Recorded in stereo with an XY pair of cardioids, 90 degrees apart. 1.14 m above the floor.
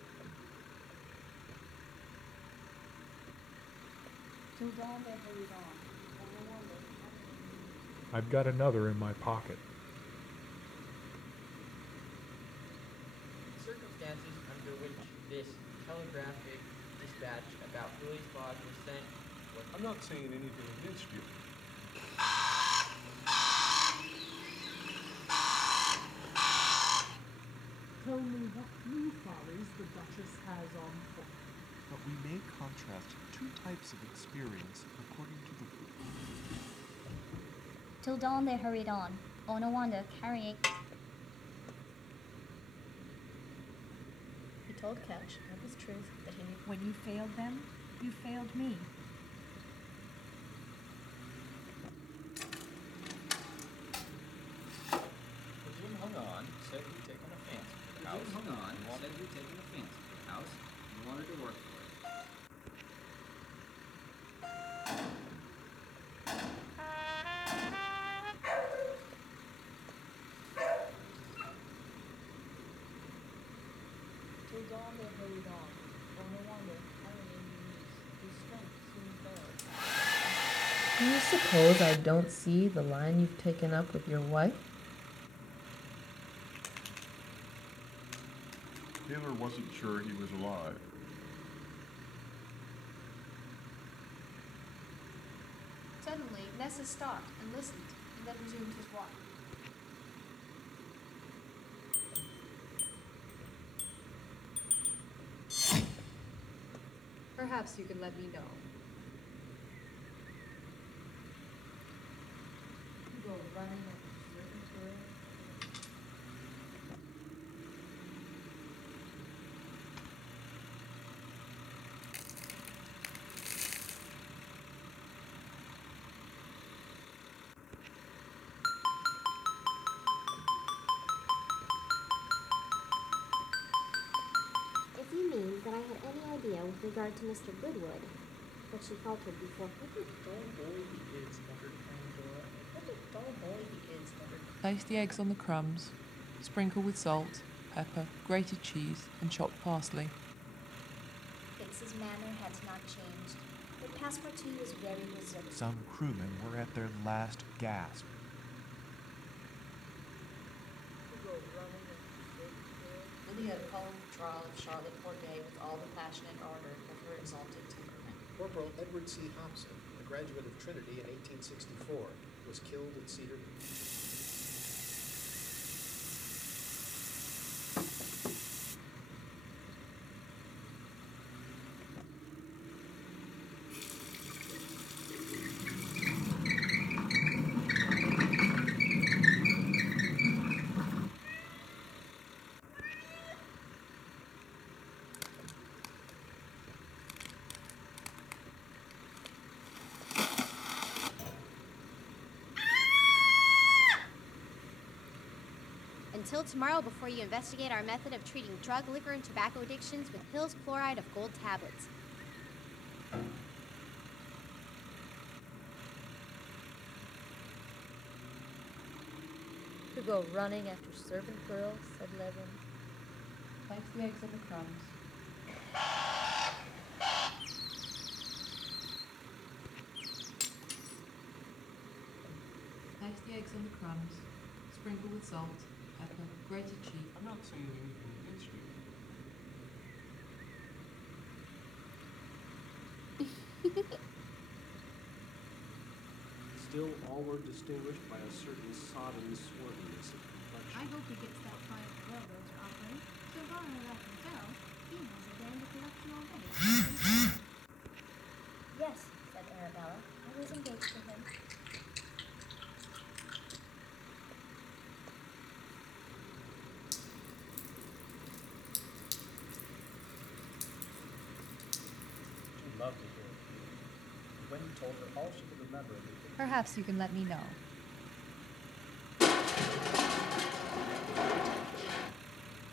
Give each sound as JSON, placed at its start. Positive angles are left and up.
{"t": 4.6, "sound": "a woman speaking", "azimuth_deg": 65, "distance_m": 0.5}
{"t": 8.1, "sound": "a man speaking", "azimuth_deg": 10, "distance_m": 0.5}
{"t": 13.6, "sound": "a man speaking", "azimuth_deg": 65, "distance_m": 4.5}
{"t": 19.7, "sound": "a man speaking", "azimuth_deg": 60, "distance_m": 2.5}
{"t": 21.9, "sound": "a bird", "azimuth_deg": 40, "distance_m": 2.0}
{"t": 28.0, "sound": "a woman speaking", "azimuth_deg": 30, "distance_m": 1.7}
{"t": 31.9, "sound": "a man speaking", "azimuth_deg": 10, "distance_m": 0.8}
{"t": 35.8, "sound": "a drawer", "azimuth_deg": 50, "distance_m": 5.0}
{"t": 38.0, "sound": "a woman speaking", "azimuth_deg": 35, "distance_m": 1.2}
{"t": 40.6, "sound": "a snare drum", "azimuth_deg": 60, "distance_m": 2.0}
{"t": 44.7, "sound": "a woman speaking", "azimuth_deg": 50, "distance_m": 1.9}
{"t": 46.7, "sound": "a woman speaking", "azimuth_deg": 15, "distance_m": 0.8}
{"t": 52.4, "sound": "keys jangling", "azimuth_deg": 70, "distance_m": 1.3}
{"t": 53.9, "sound": "chopping", "azimuth_deg": 55, "distance_m": 4.5}
{"t": 55.6, "sound": "a man speaking", "azimuth_deg": 55, "distance_m": 2.5}
{"t": 58.0, "sound": "a man speaking", "azimuth_deg": 45, "distance_m": 3.0}
{"t": 62.0, "sound": "a doorbell", "azimuth_deg": 70, "distance_m": 5.0}
{"t": 64.8, "sound": "a gunshot", "azimuth_deg": 40, "distance_m": 1.4}
{"t": 66.8, "sound": "a trumpet", "azimuth_deg": 0, "distance_m": 0.6}
{"t": 68.4, "sound": "a dog barking", "azimuth_deg": 45, "distance_m": 5.0}
{"t": 74.5, "sound": "a woman speaking", "azimuth_deg": 40, "distance_m": 3.5}
{"t": 79.4, "sound": "a hair dryer", "azimuth_deg": 45, "distance_m": 0.7}
{"t": 81.0, "sound": "a woman speaking", "azimuth_deg": 20, "distance_m": 0.7}
{"t": 86.5, "sound": "tapping", "azimuth_deg": 70, "distance_m": 4.0}
{"t": 89.1, "sound": "a man speaking", "azimuth_deg": 35, "distance_m": 1.1}
{"t": 96.0, "sound": "a woman speaking", "azimuth_deg": 55, "distance_m": 3.0}
{"t": 101.9, "sound": "a bell", "azimuth_deg": 60, "distance_m": 3.0}
{"t": 105.5, "sound": "a thud", "azimuth_deg": 45, "distance_m": 2.0}
{"t": 107.4, "sound": "a woman speaking", "azimuth_deg": 65, "distance_m": 2.5}
{"t": 113.1, "sound": "a woman speaking", "azimuth_deg": 50, "distance_m": 3.5}
{"t": 115.6, "sound": "a dropped coin", "azimuth_deg": 70, "distance_m": 4.0}
{"t": 120.0, "sound": "snoring", "azimuth_deg": 50, "distance_m": 3.0}
{"t": 122.0, "sound": "a crack", "azimuth_deg": 40, "distance_m": 2.5}
{"t": 128.6, "sound": "a ringtone", "azimuth_deg": 30, "distance_m": 0.6}
{"t": 135.0, "sound": "a woman speaking", "azimuth_deg": 45, "distance_m": 0.8}
{"t": 139.8, "sound": "a woman speaking", "azimuth_deg": 50, "distance_m": 5.0}
{"t": 142.7, "sound": "a woman speaking", "azimuth_deg": 60, "distance_m": 3.0}
{"t": 144.6, "sound": "a woman speaking", "azimuth_deg": -10, "distance_m": 0.5}
{"t": 151.6, "sound": "a woman speaking", "azimuth_deg": 60, "distance_m": 3.0}
{"t": 155.5, "sound": "a man speaking", "azimuth_deg": 0, "distance_m": 0.6}
{"t": 161.1, "sound": "a woman speaking", "azimuth_deg": 70, "distance_m": 5.5}
{"t": 163.3, "sound": "a woman speaking", "azimuth_deg": 60, "distance_m": 4.0}
{"t": 168.4, "sound": "a man speaking", "azimuth_deg": 60, "distance_m": 2.5}
{"t": 173.6, "sound": "a running tap", "azimuth_deg": 0, "distance_m": 0.6}
{"t": 177.8, "sound": "tapping", "azimuth_deg": 45, "distance_m": 1.2}
{"t": 183.7, "sound": "a running tap", "azimuth_deg": 45, "distance_m": 2.5}
{"t": 185.3, "sound": "a squeak", "azimuth_deg": 25, "distance_m": 1.2}
{"t": 191.2, "sound": "a cat meowing", "azimuth_deg": 65, "distance_m": 5.5}
{"t": 195.1, "sound": "a crack", "azimuth_deg": 35, "distance_m": 1.5}
{"t": 201.2, "sound": "a clunk", "azimuth_deg": 55, "distance_m": 3.0}
{"t": 202.6, "sound": "a scream", "azimuth_deg": 45, "distance_m": 2.5}
{"t": 206.1, "sound": "a woman speaking", "azimuth_deg": 55, "distance_m": 0.5}
{"t": 213.1, "sound": "a piano", "azimuth_deg": 50, "distance_m": 2.5}
{"t": 220.0, "sound": "a woman speaking", "azimuth_deg": 5, "distance_m": 0.6}
{"t": 223.7, "sound": "a woman speaking", "azimuth_deg": 45, "distance_m": 1.7}
{"t": 225.5, "sound": "a bird", "azimuth_deg": 70, "distance_m": 5.5}
{"t": 227.4, "sound": "a bird", "azimuth_deg": 40, "distance_m": 1.8}
{"t": 230.4, "sound": "breaking glass", "azimuth_deg": 65, "distance_m": 2.0}
{"t": 233.0, "sound": "a woman speaking", "azimuth_deg": 55, "distance_m": 4.5}
{"t": 237.2, "sound": "a man speaking", "azimuth_deg": 55, "distance_m": 4.0}
{"t": 243.2, "sound": "a giggle", "azimuth_deg": 40, "distance_m": 0.6}
{"t": 246.6, "sound": "a man speaking", "azimuth_deg": 70, "distance_m": 1.2}
{"t": 250.7, "sound": "a woman speaking", "azimuth_deg": 40, "distance_m": 1.9}
{"t": 256.5, "sound": "a phone buzzing", "azimuth_deg": 25, "distance_m": 0.8}
{"t": 258.8, "sound": "a woman speaking", "azimuth_deg": 55, "distance_m": 2.5}
{"t": 260.4, "sound": "chewing", "azimuth_deg": 60, "distance_m": 4.0}
{"t": 266.9, "sound": "dripping", "azimuth_deg": 50, "distance_m": 3.0}
{"t": 272.6, "sound": "a man speaking", "azimuth_deg": 55, "distance_m": 2.5}
{"t": 276.4, "sound": "a woman speaking", "azimuth_deg": -65, "distance_m": 0.5}
{"t": 279.2, "sound": "crushing", "azimuth_deg": 70, "distance_m": 1.2}